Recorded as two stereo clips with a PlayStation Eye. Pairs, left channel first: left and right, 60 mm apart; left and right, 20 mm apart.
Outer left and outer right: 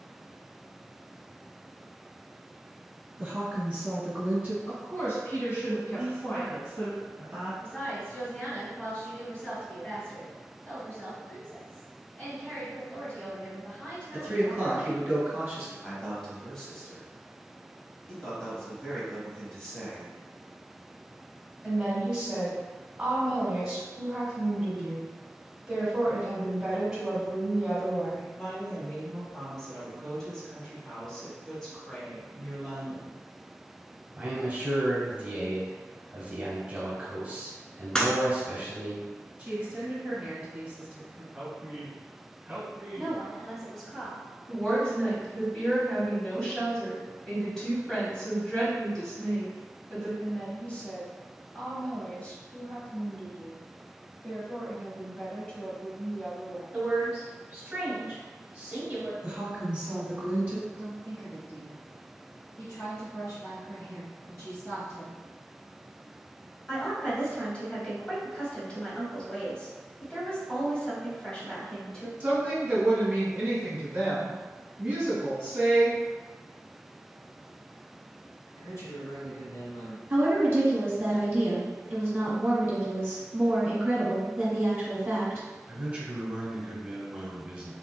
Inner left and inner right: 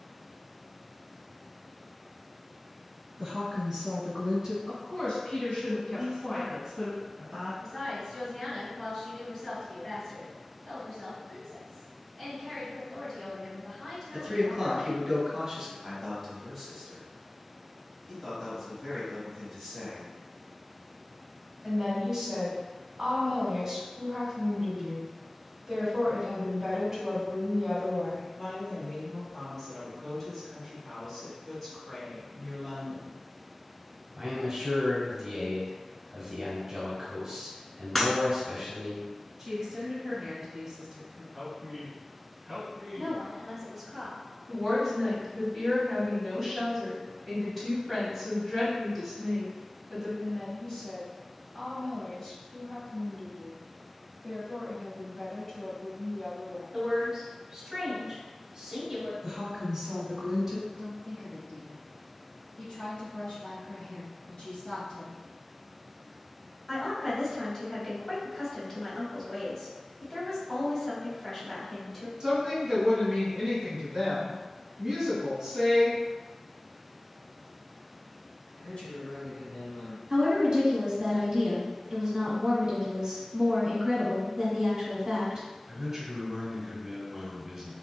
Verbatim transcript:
But how can we solve the glue to Of course, Peter should have kept quiet instead of Uh-huh. Besides, Josiana, while she knew herself to be a bastard, felt herself a princess, and carried her authority over him with a At high-toned three o'clock he would go cautiously "I bow to your sister." He thought that was a very clever thing to say. And then he said, "Ah, Menelaus, who hath wounded you? Therefore it had been better to have ridden the other way." Finally, I made him a promise that I would go to his country house at Footscray, near London. I am assured of the aid of the angelic hosts, and more especially... She extended her hand to the assistant. Help me, help me. No one, unless it was Krop. Towards night, the fear of having no shelter made the two friends so dreadfully dismayed that the and then he said, "Ah, Menelaus, who hath wounded you? Therefore it had been better to have ridden the other way." The words strange, singular. But how can we solve the glue to Don't think of it, Peter. He tried to brush back her hair, and she stopped him. I ought by this time to have been quite accustomed to my uncle's ways, but there was always something fresh about him to Something that wouldn't mean anything to them. Musical, say... I heard you were going to give them a... However ridiculous that idea, it was not more ridiculous, more incredible, than the actual fact. I heard you were going to give them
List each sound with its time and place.
3.2 s a woman speaking: 30° right (ahead or behind), 1.7 m
4.7 s a woman speaking: 45° left (ahead or behind), 1.8 m
6.0 s a man speaking: 35° right (ahead or behind), 1.7 m
7.6 s a woman speaking: 20° left (ahead or behind), 2.0 m
14.1 s a man speaking: 30° right (ahead or behind), 1.6 m
15.8 s a man speaking: 10° left (ahead or behind), 1.0 m
21.6 s a woman speaking: 10° right (ahead or behind), 1.2 m
28.4 s a woman speaking: 5° left (ahead or behind), 1.6 m
34.2 s a man speaking: 25° right (ahead or behind), 1.2 m
38.0 s breaking glass: 10° left (ahead or behind), 0.7 m
39.4 s a woman speaking: 25° right (ahead or behind), 1.4 m
41.3 s a man speaking: 20° right (ahead or behind), 1.7 m
43.0 s a woman speaking: centre (ahead or behind), 1.0 m
44.5 s a woman speaking: 10° left (ahead or behind), 1.5 m
50.2 s a woman speaking: 25° left (ahead or behind), 1.0 m
56.7 s a woman speaking: 25° right (ahead or behind), 1.4 m
59.2 s a woman speaking: 20° right (ahead or behind), 1.7 m
60.7 s a woman speaking: 40° left (ahead or behind), 1.9 m
66.7 s a woman speaking: 20° left (ahead or behind), 1.2 m
72.2 s a woman speaking: 30° right (ahead or behind), 1.6 m
78.6 s a man speaking: 60° left (ahead or behind), 1.8 m
80.1 s a woman speaking: 40° right (ahead or behind), 1.3 m
85.7 s a man speaking: 25° right (ahead or behind), 1.1 m